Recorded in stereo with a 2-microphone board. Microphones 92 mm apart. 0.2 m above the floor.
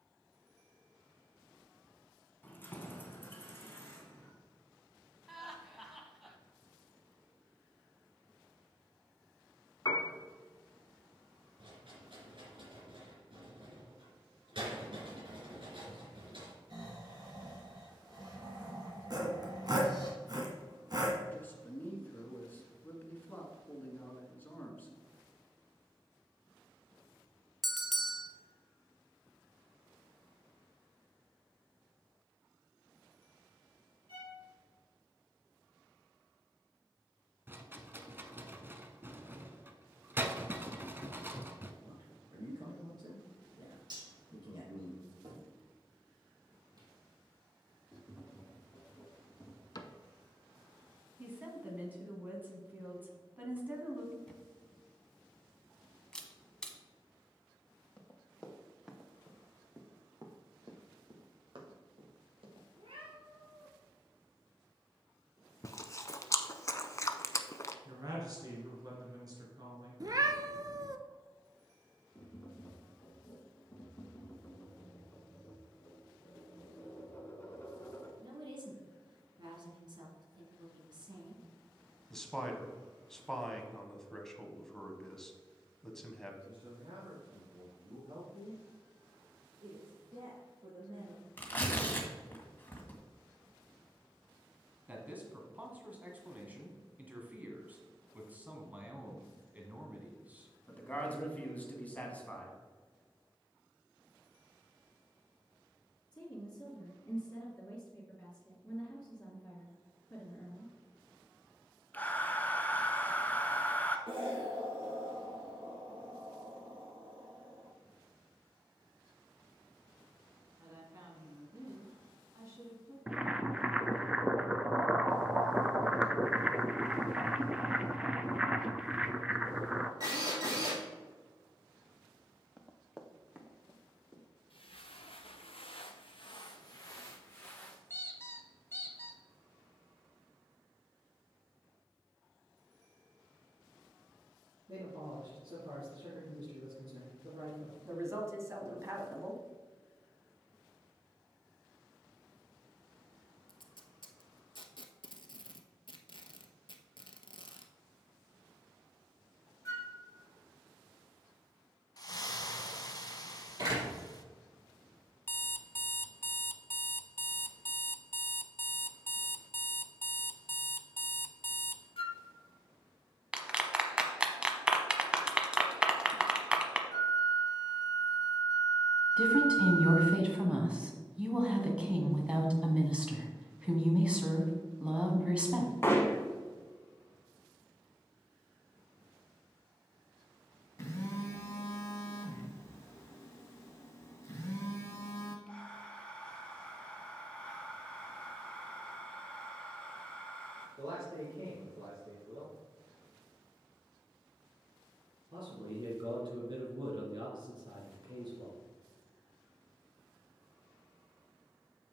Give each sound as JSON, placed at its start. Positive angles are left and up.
{"t": 2.4, "sound": "keys jangling", "side_deg": 20, "distance_m": 1.1}
{"t": 5.3, "sound": "laughter", "side_deg": 0, "distance_m": 1.9}
{"t": 9.8, "sound": "a piano", "side_deg": 40, "distance_m": 1.6}
{"t": 11.6, "sound": "a rattle", "side_deg": -60, "distance_m": 3.5}
{"t": 16.7, "sound": "snoring", "side_deg": -50, "distance_m": 4.0}
{"t": 19.1, "sound": "sawing", "side_deg": -45, "distance_m": 1.9}
{"t": 21.3, "sound": "a man speaking", "side_deg": 20, "distance_m": 1.9}
{"t": 27.6, "sound": "a bell", "side_deg": 0, "distance_m": 1.3}
{"t": 34.1, "sound": "a violin", "side_deg": -65, "distance_m": 4.0}
{"t": 37.5, "sound": "a rattle", "side_deg": -25, "distance_m": 0.7}
{"t": 41.8, "sound": "a man speaking", "side_deg": -50, "distance_m": 3.0}
{"t": 43.9, "sound": "cutlery clinking", "side_deg": -50, "distance_m": 2.5}
{"t": 45.2, "sound": "a cupboard door", "side_deg": -45, "distance_m": 2.0}
{"t": 47.9, "sound": "tapping", "side_deg": -5, "distance_m": 1.0}
{"t": 49.8, "sound": "a cupboard door", "side_deg": 45, "distance_m": 0.7}
{"t": 51.2, "sound": "a woman speaking", "side_deg": -20, "distance_m": 1.7}
{"t": 54.3, "sound": "a camera shutter", "side_deg": 10, "distance_m": 1.2}
{"t": 58.0, "sound": "running footsteps", "side_deg": 15, "distance_m": 2.0}
{"t": 62.8, "sound": "a cat meowing", "side_deg": -75, "distance_m": 1.9}
{"t": 65.6, "sound": "chewing", "side_deg": 35, "distance_m": 0.6}
{"t": 67.8, "sound": "a man speaking", "side_deg": -45, "distance_m": 3.0}
{"t": 70.0, "sound": "a cat meowing", "side_deg": -45, "distance_m": 0.6}
{"t": 72.2, "sound": "tapping", "side_deg": 25, "distance_m": 1.2}
{"t": 78.2, "sound": "a woman speaking", "side_deg": -55, "distance_m": 2.5}
{"t": 82.1, "sound": "a man speaking", "side_deg": 5, "distance_m": 1.2}
{"t": 86.5, "sound": "a man speaking", "side_deg": -60, "distance_m": 3.0}
{"t": 89.6, "sound": "a woman speaking", "side_deg": -60, "distance_m": 2.5}
{"t": 91.4, "sound": "tearing paper", "side_deg": 20, "distance_m": 1.7}
{"t": 94.9, "sound": "a man speaking", "side_deg": -20, "distance_m": 1.5}
{"t": 100.7, "sound": "a man speaking", "side_deg": 15, "distance_m": 1.8}
{"t": 106.1, "sound": "a woman speaking", "side_deg": 15, "distance_m": 2.5}
{"t": 111.9, "sound": "breathing", "side_deg": 20, "distance_m": 0.8}
{"t": 114.1, "sound": "an explosion", "side_deg": -65, "distance_m": 3.0}
{"t": 120.6, "sound": "a woman speaking", "side_deg": -35, "distance_m": 1.8}
{"t": 123.1, "sound": "boiling", "side_deg": -10, "distance_m": 0.5}
{"t": 130.0, "sound": "a drill", "side_deg": -45, "distance_m": 3.0}
{"t": 132.6, "sound": "running footsteps", "side_deg": 10, "distance_m": 1.1}
{"t": 134.5, "sound": "footsteps", "side_deg": 70, "distance_m": 1.3}
{"t": 137.9, "sound": "a squeak", "side_deg": 25, "distance_m": 1.0}
{"t": 144.7, "sound": "a man speaking", "side_deg": -55, "distance_m": 3.5}
{"t": 147.8, "sound": "a woman speaking", "side_deg": -30, "distance_m": 1.2}
{"t": 153.5, "sound": "tape being pulled", "side_deg": 60, "distance_m": 0.9}
{"t": 159.7, "sound": "a flute", "side_deg": 35, "distance_m": 1.8}
{"t": 162.0, "sound": "a splash", "side_deg": 45, "distance_m": 0.7}
{"t": 163.6, "sound": "a door slam", "side_deg": -45, "distance_m": 3.5}
{"t": 165.3, "sound": "an alarm clock", "side_deg": 25, "distance_m": 0.6}
{"t": 172.0, "sound": "a flute", "side_deg": 85, "distance_m": 0.6}
{"t": 173.3, "sound": "a clap", "side_deg": -10, "distance_m": 1.0}
{"t": 176.9, "sound": "a flute", "side_deg": 45, "distance_m": 1.0}
{"t": 179.2, "sound": "a woman speaking", "side_deg": -15, "distance_m": 1.7}
{"t": 185.8, "sound": "hammering", "side_deg": 25, "distance_m": 1.1}
{"t": 190.8, "sound": "a phone buzzing", "side_deg": 30, "distance_m": 1.4}
{"t": 195.5, "sound": "breathing", "side_deg": 10, "distance_m": 1.3}
{"t": 200.8, "sound": "a man speaking", "side_deg": -60, "distance_m": 3.5}
{"t": 205.3, "sound": "a man speaking", "side_deg": -55, "distance_m": 3.5}